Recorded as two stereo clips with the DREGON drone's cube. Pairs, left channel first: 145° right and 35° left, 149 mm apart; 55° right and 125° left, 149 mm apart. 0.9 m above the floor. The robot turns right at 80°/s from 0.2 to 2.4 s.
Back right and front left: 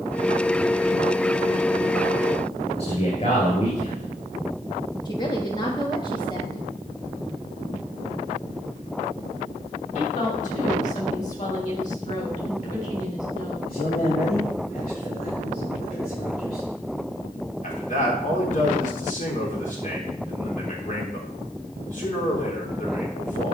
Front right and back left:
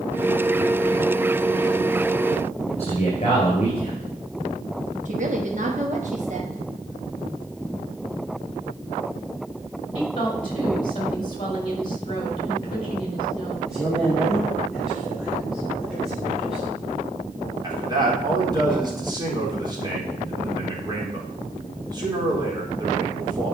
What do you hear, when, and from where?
2.6 s a man speaking: 100° right, 3.5 m
5.0 s a woman speaking: 155° left, 1.2 m
9.9 s a woman speaking: 110° right, 3.5 m
13.7 s a man speaking: 150° right, 2.5 m
17.6 s a man speaking: 175° right, 3.5 m